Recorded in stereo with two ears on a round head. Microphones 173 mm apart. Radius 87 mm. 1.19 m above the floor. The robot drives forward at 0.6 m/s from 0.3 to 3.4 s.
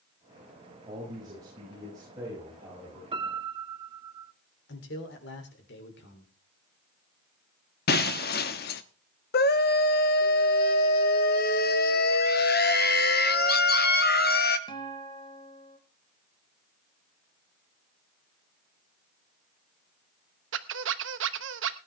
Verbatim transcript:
All these expedients failed, however. Until at last a day would come.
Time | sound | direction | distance
0.9 | a man speaking | 20° right (ahead or behind) | 6.5 m
3.1 | a piano | 25° right (ahead or behind) | 0.7 m
4.7 | a man speaking | 60° left (ahead or behind) | 3.5 m
7.9 | breaking glass | 55° left (ahead or behind) | 1.0 m
9.3 | a scream | 50° left (ahead or behind) | 1.1 m
14.7 | a guitar | 25° left (ahead or behind) | 1.4 m
20.5 | a squeak | 70° right (ahead or behind) | 1.0 m